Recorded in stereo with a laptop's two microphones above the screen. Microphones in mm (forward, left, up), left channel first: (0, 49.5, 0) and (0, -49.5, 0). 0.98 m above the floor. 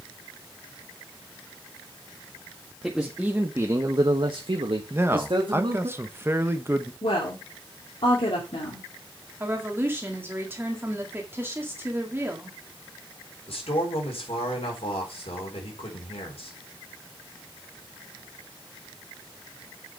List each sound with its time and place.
2.8 s a man speaking: 5° right (ahead or behind), 1.6 m; by 5.9 s 50° right (ahead or behind), 2 m
4.9 s a man speaking: 25° right (ahead or behind), 1.2 m
7.0 s a woman speaking: 75° left (ahead or behind), 2 m
9.4 s a woman speaking: 25° right (ahead or behind), 1.8 m
13.5 s a man speaking: 80° left, 4 m